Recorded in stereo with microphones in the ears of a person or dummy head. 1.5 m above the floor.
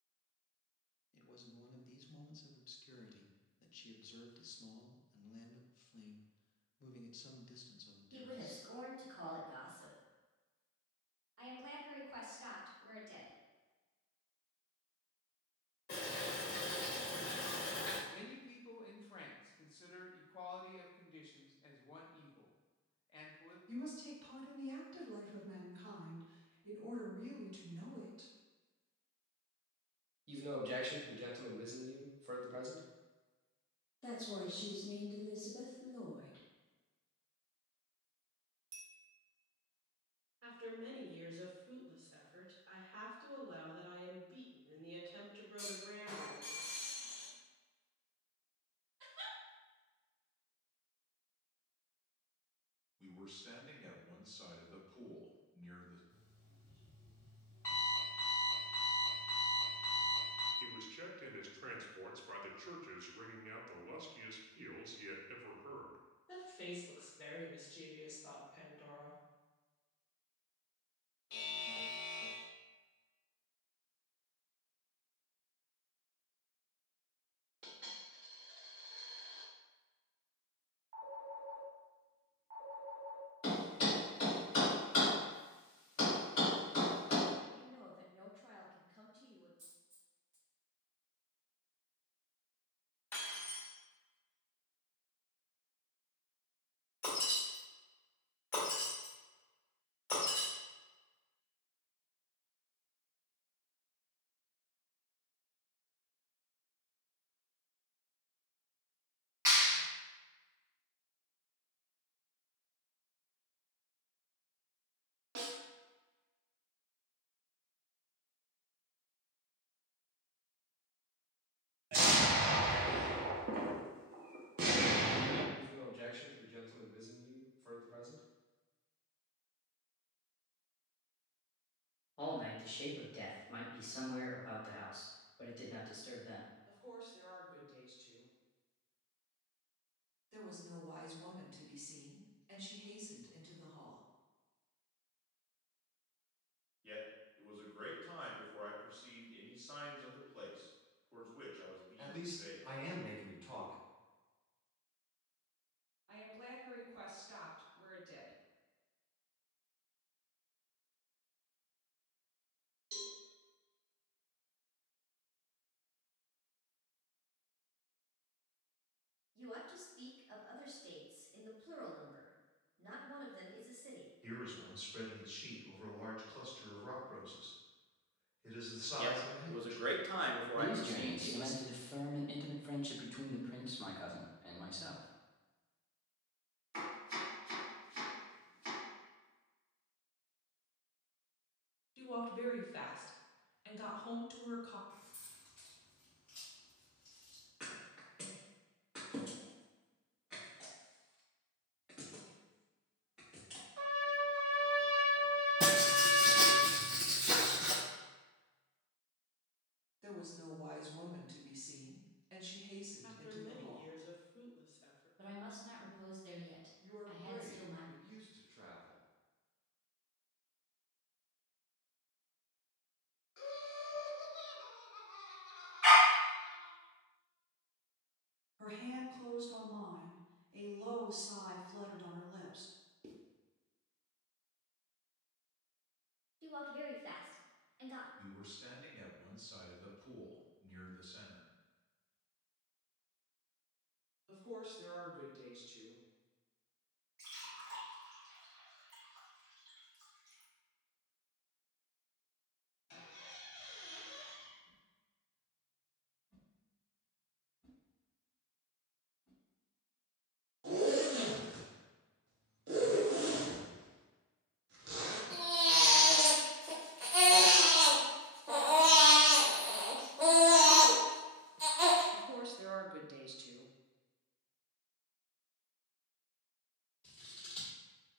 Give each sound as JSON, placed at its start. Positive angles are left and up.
{"t": 1.1, "sound": "a man speaking", "side_deg": 50, "distance_m": 0.6}
{"t": 8.1, "sound": "a woman speaking", "side_deg": -75, "distance_m": 1.5}
{"t": 11.4, "sound": "a woman speaking", "side_deg": -75, "distance_m": 1.4}
{"t": 15.9, "sound": "boiling", "side_deg": 30, "distance_m": 1.2}
{"t": 18.1, "sound": "a man speaking", "side_deg": 30, "distance_m": 0.6}
{"t": 23.7, "sound": "a woman speaking", "side_deg": -70, "distance_m": 1.9}
{"t": 30.3, "sound": "a man speaking", "side_deg": -45, "distance_m": 1.0}
{"t": 34.0, "sound": "a woman speaking", "side_deg": 20, "distance_m": 0.8}
{"t": 38.7, "sound": "a bell", "side_deg": -80, "distance_m": 0.8}
{"t": 40.4, "sound": "a woman speaking", "side_deg": -80, "distance_m": 1.4}
{"t": 45.6, "sound": "a clunk", "side_deg": 10, "distance_m": 1.3}
{"t": 49.0, "sound": "a giggle", "side_deg": -80, "distance_m": 1.7}
{"t": 53.0, "sound": "a man speaking", "side_deg": 0, "distance_m": 1.1}
{"t": 56.1, "sound": "an alarm clock", "side_deg": 20, "distance_m": 1.8}
{"t": 60.6, "sound": "a man speaking", "side_deg": -50, "distance_m": 0.7}
{"t": 66.3, "sound": "a woman speaking", "side_deg": 10, "distance_m": 1.5}
{"t": 71.3, "sound": "a buzzer", "side_deg": 55, "distance_m": 0.7}
{"t": 77.6, "sound": "a dropped coin", "side_deg": -20, "distance_m": 1.2}
{"t": 80.9, "sound": "a phone ringing", "side_deg": -40, "distance_m": 1.4}
{"t": 83.4, "sound": "a thud", "side_deg": 25, "distance_m": 1.6}
{"t": 87.5, "sound": "a woman speaking", "side_deg": -15, "distance_m": 0.6}
{"t": 89.6, "sound": "a dropped coin", "side_deg": -60, "distance_m": 1.8}
{"t": 93.1, "sound": "cutlery clinking", "side_deg": 10, "distance_m": 0.9}
{"t": 97.0, "sound": "breaking glass", "side_deg": 15, "distance_m": 1.9}
{"t": 109.5, "sound": "a clap", "side_deg": -20, "distance_m": 0.8}
{"t": 115.3, "sound": "a snare drum", "side_deg": -65, "distance_m": 0.7}
{"t": 121.9, "sound": "an explosion", "side_deg": -50, "distance_m": 0.5}
{"t": 125.5, "sound": "a man speaking", "side_deg": -5, "distance_m": 1.7}
{"t": 132.2, "sound": "a man speaking", "side_deg": 25, "distance_m": 1.3}
{"t": 136.7, "sound": "a woman speaking", "side_deg": -20, "distance_m": 1.6}
{"t": 140.3, "sound": "a woman speaking", "side_deg": -50, "distance_m": 1.9}
{"t": 146.8, "sound": "a man speaking", "side_deg": -10, "distance_m": 1.4}
{"t": 152.0, "sound": "a man speaking", "side_deg": -5, "distance_m": 1.7}
{"t": 156.1, "sound": "a woman speaking", "side_deg": -70, "distance_m": 1.3}
{"t": 162.9, "sound": "a cowbell", "side_deg": -75, "distance_m": 1.6}
{"t": 169.3, "sound": "a woman speaking", "side_deg": -70, "distance_m": 1.5}
{"t": 174.2, "sound": "a man speaking", "side_deg": -10, "distance_m": 1.6}
{"t": 179.0, "sound": "a man speaking", "side_deg": -85, "distance_m": 0.7}
{"t": 180.6, "sound": "a man speaking", "side_deg": 10, "distance_m": 0.7}
{"t": 186.7, "sound": "chopping", "side_deg": -40, "distance_m": 1.9}
{"t": 192.0, "sound": "a woman speaking", "side_deg": 55, "distance_m": 1.0}
{"t": 194.9, "sound": "keys jangling", "side_deg": 10, "distance_m": 1.3}
{"t": 197.6, "sound": "a thud", "side_deg": -5, "distance_m": 1.4}
{"t": 203.8, "sound": "a trumpet", "side_deg": -90, "distance_m": 0.7}
{"t": 205.6, "sound": "writing", "side_deg": -35, "distance_m": 1.7}
{"t": 210.0, "sound": "a woman speaking", "side_deg": -35, "distance_m": 1.0}
{"t": 213.0, "sound": "a woman speaking", "side_deg": 35, "distance_m": 0.9}
{"t": 215.2, "sound": "a woman speaking", "side_deg": -40, "distance_m": 1.0}
{"t": 216.8, "sound": "a man speaking", "side_deg": -45, "distance_m": 0.7}
{"t": 223.4, "sound": "laughter", "side_deg": 85, "distance_m": 0.9}
{"t": 225.8, "sound": "a dog barking", "side_deg": -5, "distance_m": 0.9}
{"t": 228.6, "sound": "a woman speaking", "side_deg": -65, "distance_m": 1.4}
{"t": 233.0, "sound": "a zipper", "side_deg": -45, "distance_m": 0.6}
{"t": 236.4, "sound": "a woman speaking", "side_deg": -60, "distance_m": 1.4}
{"t": 238.2, "sound": "a man speaking", "side_deg": -80, "distance_m": 1.8}
{"t": 244.3, "sound": "a woman speaking", "side_deg": -85, "distance_m": 1.2}
{"t": 247.2, "sound": "a splash", "side_deg": -65, "distance_m": 1.1}
{"t": 252.9, "sound": "a squeak", "side_deg": 35, "distance_m": 1.3}
{"t": 254.7, "sound": "a whoosh", "side_deg": 5, "distance_m": 1.3}
{"t": 260.6, "sound": "a zipper", "side_deg": -75, "distance_m": 0.9}
{"t": 265.3, "sound": "a baby crying", "side_deg": -15, "distance_m": 0.7}
{"t": 272.1, "sound": "a woman speaking", "side_deg": -60, "distance_m": 0.6}
{"t": 277.0, "sound": "scissors", "side_deg": 10, "distance_m": 1.5}